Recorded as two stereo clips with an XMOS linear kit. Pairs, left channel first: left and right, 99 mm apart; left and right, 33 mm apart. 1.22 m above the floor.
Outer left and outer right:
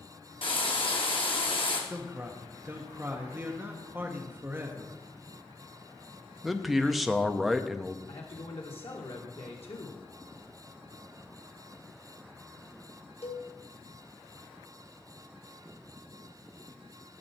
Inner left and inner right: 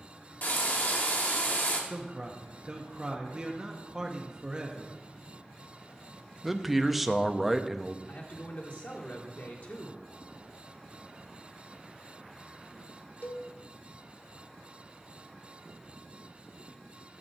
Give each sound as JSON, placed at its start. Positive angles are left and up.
{"t": 0.4, "sound": "frying", "side_deg": 60, "distance_m": 1.7}
{"t": 1.9, "sound": "a man speaking", "side_deg": -20, "distance_m": 1.0}
{"t": 6.4, "sound": "a man speaking", "side_deg": 0, "distance_m": 0.7}
{"t": 8.1, "sound": "a man speaking", "side_deg": 75, "distance_m": 1.5}
{"t": 13.2, "sound": "a cowbell", "side_deg": 75, "distance_m": 1.3}